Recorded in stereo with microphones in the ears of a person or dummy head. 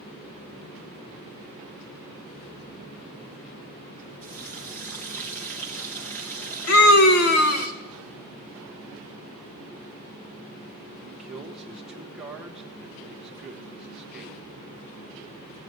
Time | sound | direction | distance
4.2 | a running tap | 5° left (ahead or behind) | 0.7 m
6.7 | a scream | 65° left (ahead or behind) | 1.3 m
11.1 | a man speaking | 5° right (ahead or behind) | 1.3 m